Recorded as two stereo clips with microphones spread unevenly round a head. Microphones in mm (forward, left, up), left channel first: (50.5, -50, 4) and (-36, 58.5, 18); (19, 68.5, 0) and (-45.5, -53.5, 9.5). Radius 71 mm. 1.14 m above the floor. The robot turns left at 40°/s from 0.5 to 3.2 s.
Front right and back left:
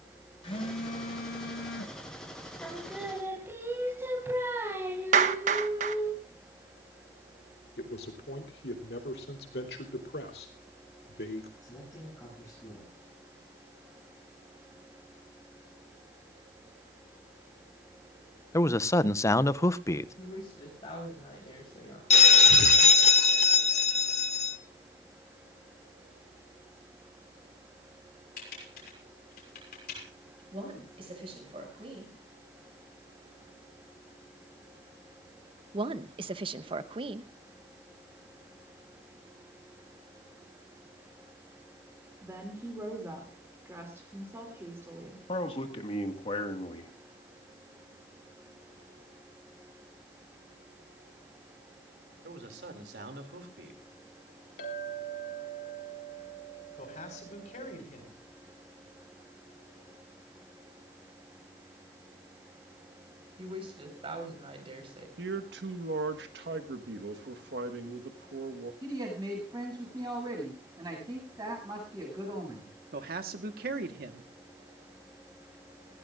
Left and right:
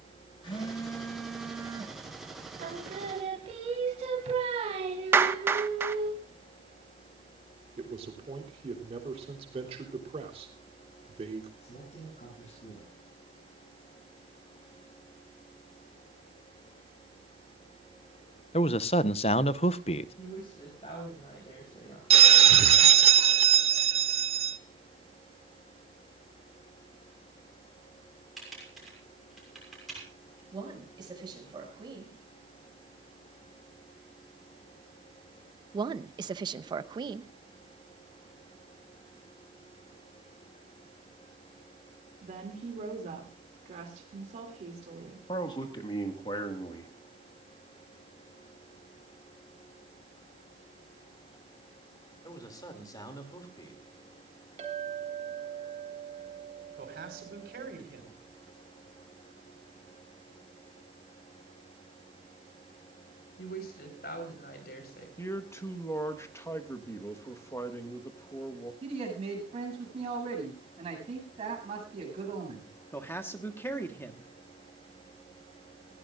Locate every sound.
0.4 s a phone buzzing: 5° left, 1.5 m; by 2.0 s 55° right, 1.5 m
2.6 s singing: 135° right, 2 m; by 6.1 s 160° right, 2 m
5.1 s a clap: 170° left, 0.9 m
7.8 s a man speaking: 65° right, 3.5 m
11.6 s a man speaking: 25° left, 8 m
18.5 s a man speaking: 15° left, 0.5 m
20.2 s a woman speaking: 5° left, 6.5 m
22.1 s a bell: 90° right, 1.0 m
28.4 s typing on a keyboard: 30° right, 7 m
30.5 s a woman speaking: 175° right, 6.5 m
35.7 s a woman speaking: 175° right, 0.9 m
42.2 s a woman speaking: 155° right, 2.5 m
45.3 s a man speaking: straight ahead, 1.9 m
52.2 s a man speaking: 125° left, 2.5 m
54.6 s a clink: 70° right, 4.5 m
56.8 s a man speaking: 90° right, 5 m
63.4 s a woman speaking: 75° left, 5 m
65.2 s a man speaking: 135° left, 1.5 m
68.8 s a man speaking: 165° right, 8.5 m
72.9 s a man speaking: 135° left, 1.4 m